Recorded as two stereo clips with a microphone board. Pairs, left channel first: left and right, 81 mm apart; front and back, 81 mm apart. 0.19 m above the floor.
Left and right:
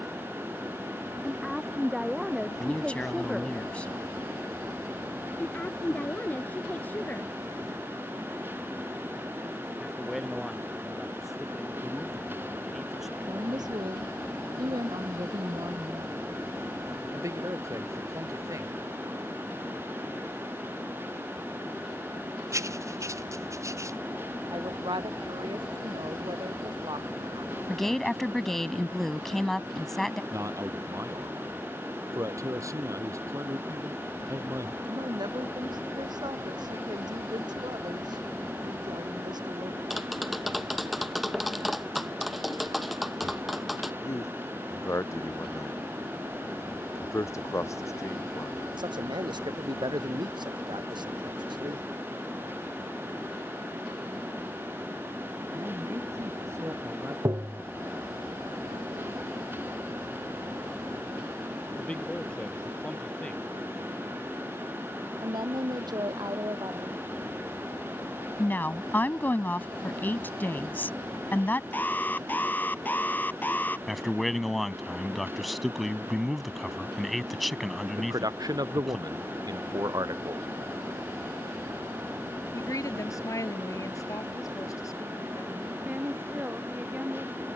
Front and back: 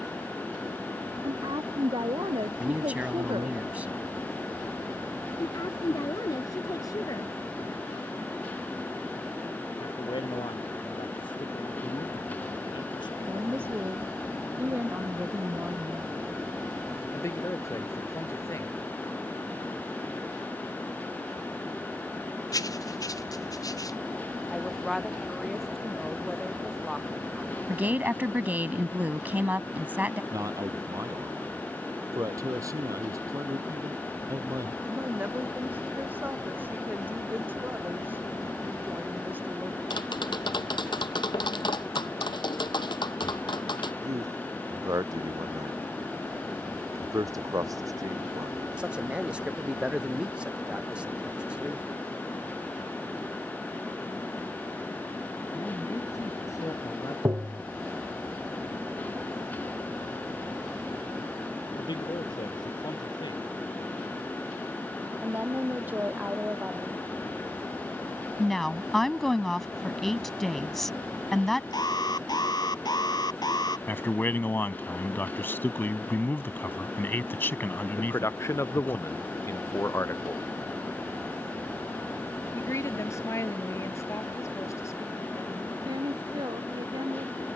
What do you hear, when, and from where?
1.2 s a woman speaking: 175° right
2.6 s a man speaking: 140° left
5.4 s a woman speaking: 25° left
9.8 s a man speaking: 5° right
13.3 s a woman speaking: 120° right
17.1 s a man speaking: 45° right
22.5 s writing: 40° right
24.5 s a woman speaking: 90° right
27.7 s a woman speaking: 170° left
30.3 s a man speaking: 135° right
34.8 s a woman speaking: 115° right
39.9 s tapping: straight ahead
44.0 s a man speaking: 140° left
48.8 s a man speaking: 105° right
55.5 s a man speaking: 40° right
57.2 s tapping: 130° right
61.8 s a man speaking: 15° left
65.2 s a woman speaking: 115° right
68.4 s a woman speaking: 80° left
71.7 s an alarm: 25° left
73.9 s a man speaking: straight ahead
78.0 s a man speaking: 55° right
82.5 s a woman speaking: 50° left
85.8 s a woman speaking: 155° right